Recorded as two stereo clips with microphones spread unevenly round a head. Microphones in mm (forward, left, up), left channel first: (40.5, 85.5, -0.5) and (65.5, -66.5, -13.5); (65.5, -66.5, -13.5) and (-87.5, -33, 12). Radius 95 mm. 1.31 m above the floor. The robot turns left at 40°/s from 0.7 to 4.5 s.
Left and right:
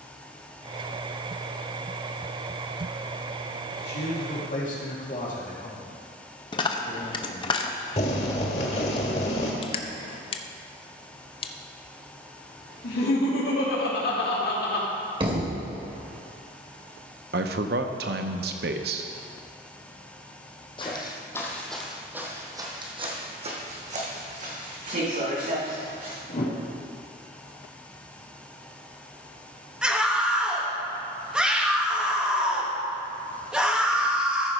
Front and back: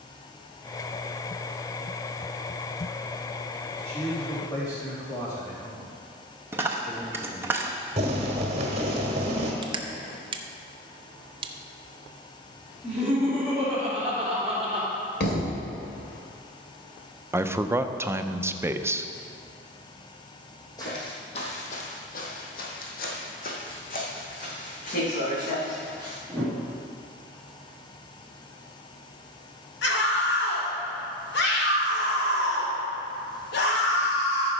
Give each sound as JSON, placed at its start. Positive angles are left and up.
{"t": 3.8, "sound": "a man speaking", "azimuth_deg": 95, "distance_m": 3.0}
{"t": 6.5, "sound": "a dropped coin", "azimuth_deg": 115, "distance_m": 0.7}
{"t": 8.0, "sound": "boiling", "azimuth_deg": 135, "distance_m": 1.4}
{"t": 9.6, "sound": "crushing", "azimuth_deg": 135, "distance_m": 0.5}
{"t": 12.8, "sound": "laughter", "azimuth_deg": 85, "distance_m": 3.0}
{"t": 15.2, "sound": "a thud", "azimuth_deg": -25, "distance_m": 2.5}
{"t": 17.3, "sound": "a man speaking", "azimuth_deg": -120, "distance_m": 0.7}
{"t": 20.8, "sound": "footsteps", "azimuth_deg": 60, "distance_m": 2.0}
{"t": 26.3, "sound": "a whoosh", "azimuth_deg": 80, "distance_m": 2.5}
{"t": 29.8, "sound": "a scream", "azimuth_deg": 5, "distance_m": 2.0}